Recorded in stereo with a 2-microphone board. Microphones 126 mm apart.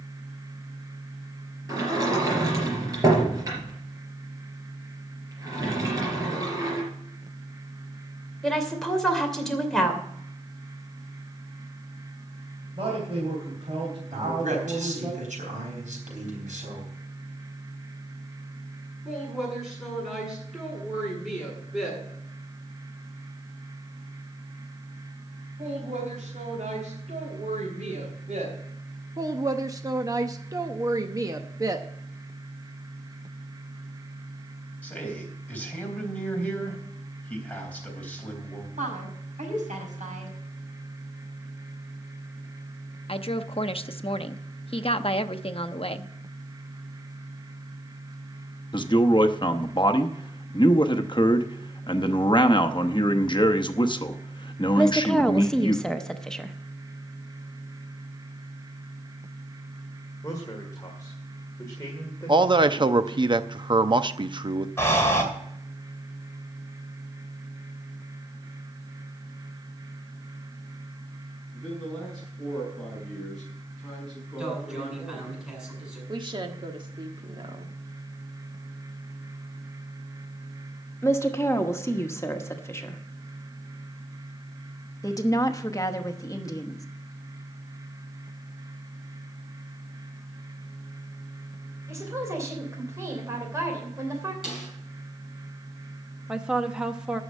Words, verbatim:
Then I suppose I'll have to do without. But if they were compelled to bow, I regret to see that your eye is bleeding so. Cold weather, snow and ice don't worry me a bit. Cold weather, snow and ice don't worry me a bit. Cold weather, snow and ice don't worry me a bit. Say, is Hamden near here? He asked of a slim woman. Father, are you satisfied? I drove Cornish this morning. He got by everything on the way. As Gilroy found the body, knew what had occurred, and then ran out on hearing Jerry's whistle, knowing Mister Carroll will see you, sir, said Fisher. Most very tough. Which all that I shall repeat after her must be true. Within the last four or five years, times have gone. Don't Joni found the castle deserted. We should go to sleep now. Mister Carroll will see you, sir, said Fisher. They did not foregather with the Indians. I suppose I shouldn't complain about a garden when the farm... I thought of how far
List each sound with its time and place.
1.7 s a sliding door: 25° right (ahead or behind), 4.5 m
8.4 s a woman speaking: 5° left (ahead or behind), 2.5 m
12.8 s a man speaking: 45° right (ahead or behind), 3.5 m
14.1 s a man speaking: 80° right, 4 m
19.1 s a woman speaking: 5° right (ahead or behind), 7.5 m
25.6 s a woman speaking: 75° right (ahead or behind), 3.5 m
29.2 s a woman speaking: 25° right (ahead or behind), 0.6 m
34.8 s a man speaking: 10° left (ahead or behind), 3.5 m
38.8 s a woman speaking: 80° right, 5.5 m
43.1 s a woman speaking: 50° left (ahead or behind), 0.6 m
48.7 s a man speaking: 40° left (ahead or behind), 0.8 m
54.8 s a woman speaking: 5° left (ahead or behind), 0.8 m
60.2 s a man speaking: 30° left (ahead or behind), 2 m
62.3 s a man speaking: 40° right (ahead or behind), 0.6 m
64.8 s breathing: 20° left (ahead or behind), 2 m
71.5 s a man speaking: centre (ahead or behind), 5.5 m
74.4 s a man speaking: 5° right (ahead or behind), 8 m
76.1 s a woman speaking: 40° right (ahead or behind), 1.5 m
81.0 s a woman speaking: 20° left (ahead or behind), 1.1 m
85.0 s a woman speaking: 25° left (ahead or behind), 0.9 m
91.9 s a woman speaking: 25° right (ahead or behind), 3 m
94.4 s a snare drum: 5° right (ahead or behind), 6 m
96.3 s a woman speaking: 5° right (ahead or behind), 0.9 m